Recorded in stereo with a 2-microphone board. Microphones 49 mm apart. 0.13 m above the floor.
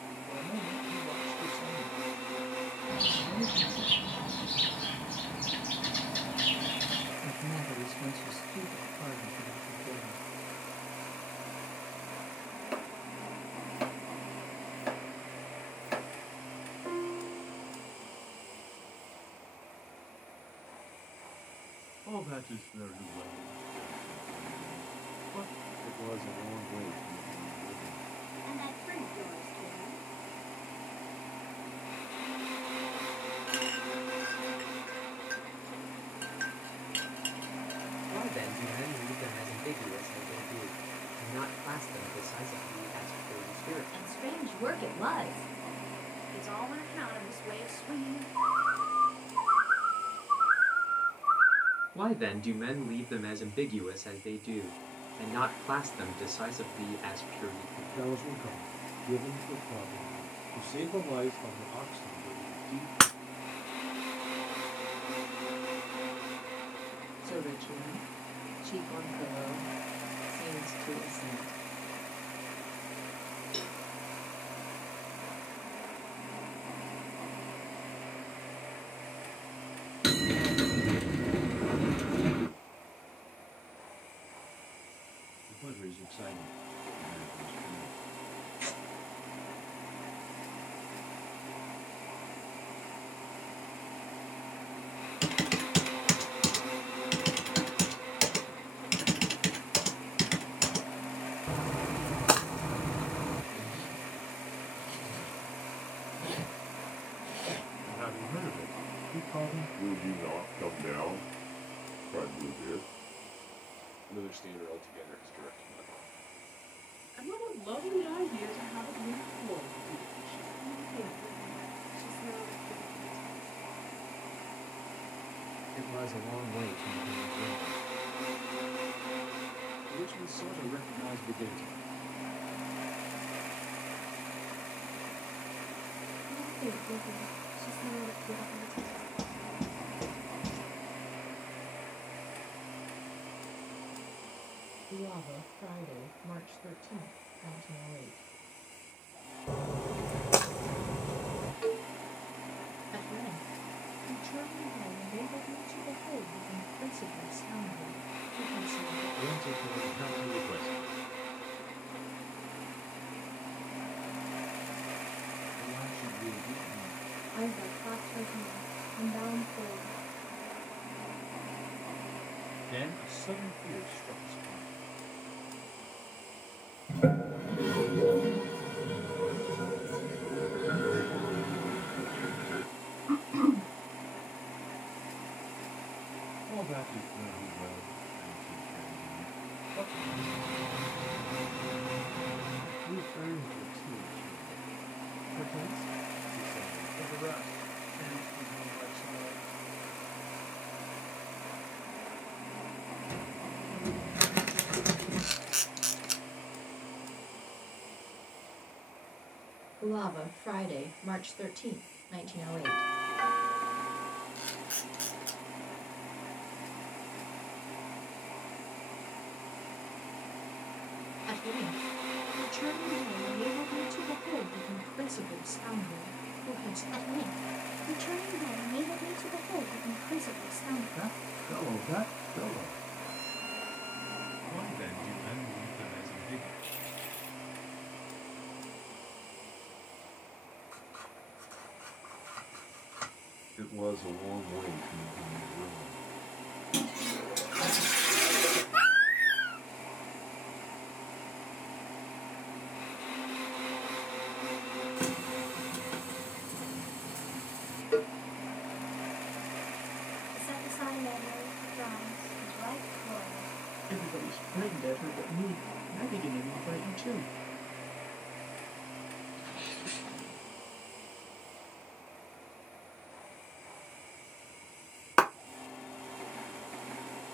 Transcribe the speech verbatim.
Oh, that is very well. But it was a long way from the river. And that friend of yours, Karen? Well then, man, you can as ambiguous as they do, and not class them decisively as holy spirit. And strange work it was. It's all on account of this way of swinging. Why then do men leave them as ambiguous as they do, and not class them decisively as purely good? Bells will come, given for problem, to save the life of the oxen that is deep. Sir Richard, cheek on pillow, seems to assent. Exciting. Have you heard of it? He called him. Will you not come down? Cried Bluebeard. Another standard altogether is directed. And what a lovely idea to have it moved forward. It was a long way to the road. Which we sort of recognized the data. Guava, Friday, March thirteenth, nineteen oh eight. At length, returning home enabled me to behold with an principal scoundrel to consider the answer to the county request. Why should we do that? I have caught her here and bound forward. Then a sudden fear struck us upon. All that is very well, answered Candide. But referring to tears, perchance, she said, for the rest, and we know by side. Guava, Friday, March thirteenth, nineteen oh eight. At length, returning home enabled me to behold the unprincipled scoundrel who had at length, returning home enabled me to behold the unprincipled scoundrel. That fellow, that fellow. Why then do men leave them as ambiguous? It was a long way from the room. Everybody's frightened at her but me. I'm beginning to be frightened too.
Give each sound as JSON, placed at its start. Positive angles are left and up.
{"t": 0.3, "sound": "a man speaking", "side_deg": -10, "distance_m": 2.0}
{"t": 2.9, "sound": "a bird", "side_deg": 25, "distance_m": 1.4}
{"t": 7.2, "sound": "a man speaking", "side_deg": 0, "distance_m": 1.1}
{"t": 12.7, "sound": "chopping", "side_deg": -5, "distance_m": 2.0}
{"t": 16.8, "sound": "a piano", "side_deg": -20, "distance_m": 2.5}
{"t": 22.1, "sound": "a man speaking", "side_deg": -15, "distance_m": 1.1}
{"t": 25.8, "sound": "a man speaking", "side_deg": 0, "distance_m": 1.5}
{"t": 28.5, "sound": "a woman speaking", "side_deg": -45, "distance_m": 1.5}
{"t": 33.5, "sound": "a clink", "side_deg": -40, "distance_m": 0.8}
{"t": 38.1, "sound": "a man speaking", "side_deg": -45, "distance_m": 1.8}
{"t": 43.9, "sound": "a woman speaking", "side_deg": -30, "distance_m": 1.8}
{"t": 46.3, "sound": "a woman speaking", "side_deg": -5, "distance_m": 2.0}
{"t": 48.4, "sound": "a bird", "side_deg": -20, "distance_m": 2.0}
{"t": 52.0, "sound": "a man speaking", "side_deg": -20, "distance_m": 1.1}
{"t": 57.8, "sound": "a man speaking", "side_deg": -50, "distance_m": 2.5}
{"t": 63.0, "sound": "breaking glass", "side_deg": 15, "distance_m": 0.6}
{"t": 67.2, "sound": "a woman speaking", "side_deg": -20, "distance_m": 2.5}
{"t": 73.5, "sound": "a cowbell", "side_deg": 20, "distance_m": 0.5}
{"t": 80.0, "sound": "a bell", "side_deg": -5, "distance_m": 0.7}
{"t": 85.5, "sound": "a man speaking", "side_deg": 15, "distance_m": 1.5}
{"t": 88.6, "sound": "tearing paper", "side_deg": -40, "distance_m": 1.9}
{"t": 95.2, "sound": "typing on a keyboard", "side_deg": -10, "distance_m": 1.8}
{"t": 101.5, "sound": "a splash", "side_deg": 25, "distance_m": 0.9}
{"t": 103.5, "sound": "a zipper", "side_deg": -40, "distance_m": 2.5}
{"t": 107.8, "sound": "a man speaking", "side_deg": 15, "distance_m": 1.1}
{"t": 109.8, "sound": "a man speaking", "side_deg": -35, "distance_m": 2.5}
{"t": 114.1, "sound": "a man speaking", "side_deg": -35, "distance_m": 2.0}
{"t": 117.1, "sound": "a woman speaking", "side_deg": -5, "distance_m": 1.7}
{"t": 120.6, "sound": "a woman speaking", "side_deg": -35, "distance_m": 2.0}
{"t": 125.8, "sound": "a man speaking", "side_deg": -10, "distance_m": 1.7}
{"t": 129.9, "sound": "a man speaking", "side_deg": -25, "distance_m": 1.3}
{"t": 136.3, "sound": "a woman speaking", "side_deg": -45, "distance_m": 2.5}
{"t": 138.8, "sound": "knocking", "side_deg": -5, "distance_m": 2.5}
{"t": 144.9, "sound": "a woman speaking", "side_deg": -35, "distance_m": 1.4}
{"t": 149.5, "sound": "a splash", "side_deg": 70, "distance_m": 0.9}
{"t": 151.6, "sound": "a cowbell", "side_deg": -10, "distance_m": 2.5}
{"t": 152.9, "sound": "a woman speaking", "side_deg": -45, "distance_m": 2.0}
{"t": 159.2, "sound": "a man speaking", "side_deg": 15, "distance_m": 1.1}
{"t": 165.6, "sound": "a man speaking", "side_deg": -35, "distance_m": 1.8}
{"t": 167.3, "sound": "a woman speaking", "side_deg": -15, "distance_m": 2.5}
{"t": 172.7, "sound": "a man speaking", "side_deg": -15, "distance_m": 1.7}
{"t": 176.9, "sound": "a toilet flushing", "side_deg": 40, "distance_m": 1.5}
{"t": 183.1, "sound": "throat clearing", "side_deg": -60, "distance_m": 1.9}
{"t": 186.5, "sound": "a man speaking", "side_deg": -20, "distance_m": 1.6}
{"t": 189.9, "sound": "a bird", "side_deg": -60, "distance_m": 0.5}
{"t": 192.8, "sound": "a man speaking", "side_deg": 5, "distance_m": 1.7}
{"t": 197.0, "sound": "a man speaking", "side_deg": -15, "distance_m": 1.1}
{"t": 203.1, "sound": "a cupboard door", "side_deg": -50, "distance_m": 0.6}
{"t": 205.2, "sound": "a camera shutter", "side_deg": -10, "distance_m": 0.5}
{"t": 209.8, "sound": "a woman speaking", "side_deg": -10, "distance_m": 1.8}
{"t": 212.7, "sound": "a doorbell", "side_deg": -15, "distance_m": 2.0}
{"t": 214.3, "sound": "a camera shutter", "side_deg": 35, "distance_m": 0.9}
{"t": 221.3, "sound": "a woman speaking", "side_deg": 10, "distance_m": 1.3}
{"t": 226.9, "sound": "a woman speaking", "side_deg": 10, "distance_m": 1.7}
{"t": 230.9, "sound": "a man speaking", "side_deg": -25, "distance_m": 1.1}
{"t": 233.0, "sound": "a violin", "side_deg": -40, "distance_m": 2.0}
{"t": 234.5, "sound": "a man speaking", "side_deg": -20, "distance_m": 3.0}
{"t": 236.6, "sound": "keys jangling", "side_deg": 40, "distance_m": 1.6}
{"t": 240.7, "sound": "scissors", "side_deg": -40, "distance_m": 2.5}
{"t": 243.6, "sound": "a man speaking", "side_deg": 30, "distance_m": 1.3}
{"t": 246.7, "sound": "a toilet flushing", "side_deg": -10, "distance_m": 2.5}
{"t": 248.7, "sound": "a baby crying", "side_deg": 40, "distance_m": 0.8}
{"t": 255.0, "sound": "a running tap", "side_deg": -50, "distance_m": 2.0}
{"t": 257.9, "sound": "a cowbell", "side_deg": 45, "distance_m": 1.4}
{"t": 260.4, "sound": "a woman speaking", "side_deg": 35, "distance_m": 1.5}
{"t": 263.9, "sound": "a man speaking", "side_deg": -20, "distance_m": 1.3}
{"t": 269.4, "sound": "a sneeze", "side_deg": -30, "distance_m": 3.0}
{"t": 275.2, "sound": "a clap", "side_deg": 15, "distance_m": 0.9}